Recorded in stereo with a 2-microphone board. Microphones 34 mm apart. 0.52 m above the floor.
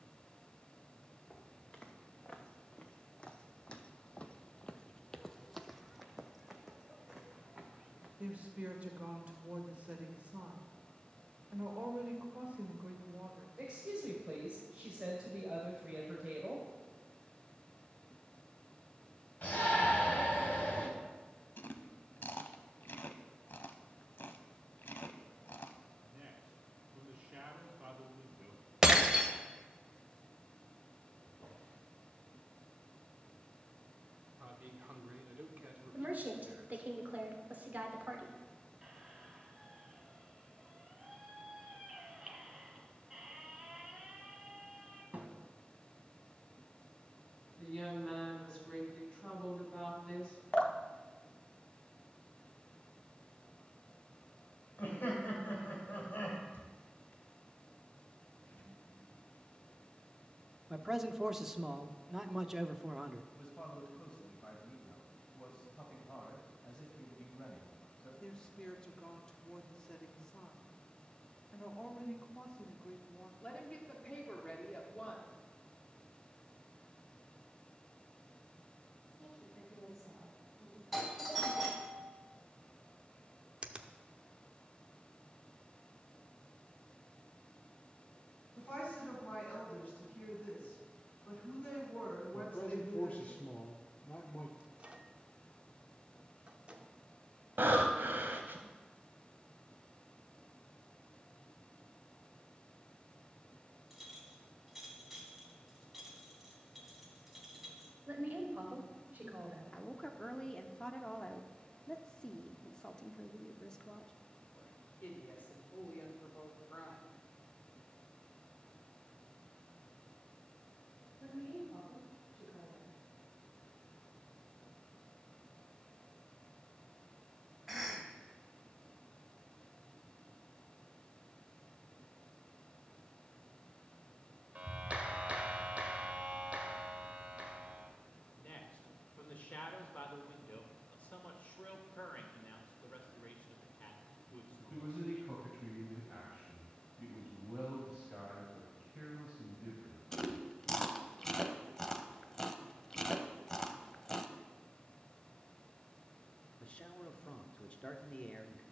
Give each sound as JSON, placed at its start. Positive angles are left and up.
{"t": 1.3, "sound": "footsteps", "side_deg": 25, "distance_m": 2.0}
{"t": 8.2, "sound": "a woman speaking", "side_deg": -40, "distance_m": 1.7}
{"t": 13.6, "sound": "a woman speaking", "side_deg": -15, "distance_m": 1.8}
{"t": 19.4, "sound": "a shout", "side_deg": 50, "distance_m": 3.0}
{"t": 21.6, "sound": "chewing", "side_deg": 70, "distance_m": 0.6}
{"t": 26.0, "sound": "a man speaking", "side_deg": -25, "distance_m": 1.2}
{"t": 28.8, "sound": "breaking glass", "side_deg": -20, "distance_m": 1.3}
{"t": 31.3, "sound": "a drawer", "side_deg": 45, "distance_m": 3.5}
{"t": 34.4, "sound": "a man speaking", "side_deg": -45, "distance_m": 1.2}
{"t": 35.9, "sound": "a woman speaking", "side_deg": -50, "distance_m": 1.6}
{"t": 38.8, "sound": "a squeak", "side_deg": -15, "distance_m": 1.3}
{"t": 45.1, "sound": "a thud", "side_deg": -45, "distance_m": 1.6}
{"t": 47.6, "sound": "a woman speaking", "side_deg": 20, "distance_m": 4.5}
{"t": 50.5, "sound": "dripping", "side_deg": 35, "distance_m": 0.8}
{"t": 54.8, "sound": "laughter", "side_deg": 65, "distance_m": 2.0}
{"t": 56.5, "sound": "a squeak", "side_deg": 60, "distance_m": 1.7}
{"t": 60.7, "sound": "a man speaking", "side_deg": -10, "distance_m": 0.6}
{"t": 63.3, "sound": "a man speaking", "side_deg": 35, "distance_m": 2.0}
{"t": 68.2, "sound": "a woman speaking", "side_deg": 20, "distance_m": 1.1}
{"t": 73.4, "sound": "a woman speaking", "side_deg": 30, "distance_m": 1.3}
{"t": 79.2, "sound": "a woman speaking", "side_deg": 5, "distance_m": 5.0}
{"t": 80.9, "sound": "a doorbell", "side_deg": 0, "distance_m": 2.5}
{"t": 83.6, "sound": "a finger snap", "side_deg": -30, "distance_m": 0.7}
{"t": 88.5, "sound": "a woman speaking", "side_deg": 35, "distance_m": 4.5}
{"t": 92.3, "sound": "a man speaking", "side_deg": 40, "distance_m": 0.8}
{"t": 94.6, "sound": "a microwave", "side_deg": -35, "distance_m": 0.9}
{"t": 97.6, "sound": "breathing", "side_deg": -75, "distance_m": 1.1}
{"t": 103.9, "sound": "a clink", "side_deg": -5, "distance_m": 2.0}
{"t": 108.1, "sound": "a woman speaking", "side_deg": -50, "distance_m": 2.0}
{"t": 109.7, "sound": "a woman speaking", "side_deg": 20, "distance_m": 0.8}
{"t": 114.5, "sound": "a woman speaking", "side_deg": 55, "distance_m": 2.0}
{"t": 121.2, "sound": "a woman speaking", "side_deg": 45, "distance_m": 4.0}
{"t": 127.7, "sound": "a cough", "side_deg": 0, "distance_m": 2.0}
{"t": 134.6, "sound": "a clap", "side_deg": -40, "distance_m": 1.3}
{"t": 138.3, "sound": "a man speaking", "side_deg": 45, "distance_m": 1.5}
{"t": 144.6, "sound": "a man speaking", "side_deg": 5, "distance_m": 2.0}
{"t": 150.1, "sound": "chewing", "side_deg": 15, "distance_m": 0.8}
{"t": 156.6, "sound": "a man speaking", "side_deg": 35, "distance_m": 0.8}